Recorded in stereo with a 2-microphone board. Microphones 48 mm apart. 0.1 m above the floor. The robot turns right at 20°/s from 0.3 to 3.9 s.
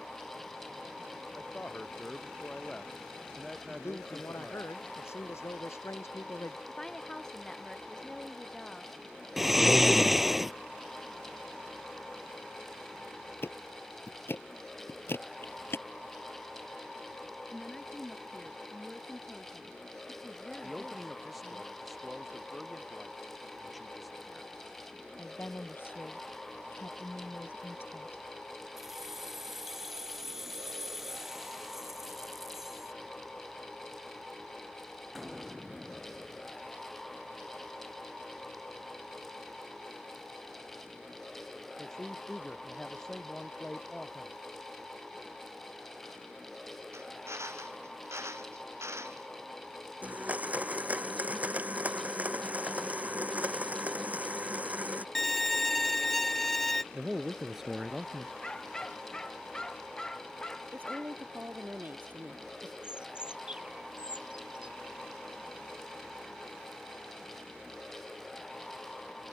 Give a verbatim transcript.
I saw her, sir, before I left. And that, that Due to what I heard, it seemed as though those strange people had... To find a house in that murk was no easy job. And then I came up here, and you were composing. This was very The opening of this door disclosed a brilliant light, and she disappeared. I've been in the street. Captain Nemo's intent. They seem eager to have a Saborn plate off him. The whole week of the story, don't you? It's only to follow the mermaids for me.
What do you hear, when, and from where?
1.4 s a man speaking: 140° left; by 4.7 s 170° right
3.7 s a man speaking: 70° left (ahead or behind)
6.7 s a woman speaking: 10° left (ahead or behind)
9.4 s snoring: 5° right (ahead or behind)
13.4 s ticking: 55° left (ahead or behind)
17.5 s a woman speaking: 10° left (ahead or behind)
20.6 s a man speaking: centre (ahead or behind)
25.2 s a woman speaking: 50° left (ahead or behind)
28.8 s keys jangling: 5° right (ahead or behind)
35.1 s an explosion: centre (ahead or behind)
41.8 s a man speaking: 10° left (ahead or behind)
46.9 s a drill: 70° right (ahead or behind)
50.0 s a blender: 35° right (ahead or behind)
55.1 s a violin: 5° left (ahead or behind)
56.9 s a man speaking: 5° right (ahead or behind)
58.4 s a dog barking: 15° left (ahead or behind)
60.7 s a woman speaking: 40° right (ahead or behind)
62.8 s a bird: 20° right (ahead or behind)